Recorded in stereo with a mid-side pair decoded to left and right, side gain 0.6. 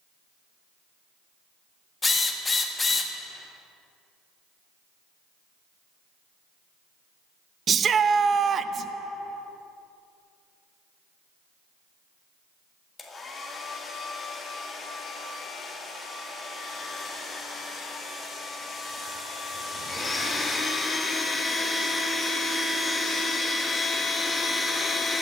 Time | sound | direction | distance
2.0 | a drill | 20° left | 1.5 m
7.7 | a shout | 35° right | 0.8 m
13.0 | a hair dryer | 30° left | 2 m
19.9 | a blender | 20° left | 1.5 m